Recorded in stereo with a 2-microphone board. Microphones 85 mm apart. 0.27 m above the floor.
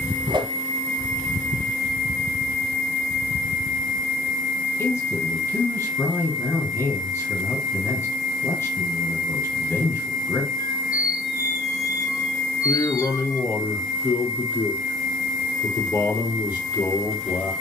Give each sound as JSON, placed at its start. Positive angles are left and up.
{"t": 0.3, "sound": "a whoosh", "side_deg": -65, "distance_m": 0.8}
{"t": 4.8, "sound": "a man speaking", "side_deg": 35, "distance_m": 2.5}
{"t": 10.6, "sound": "a squeak", "side_deg": 45, "distance_m": 0.8}
{"t": 12.6, "sound": "a man speaking", "side_deg": 65, "distance_m": 4.0}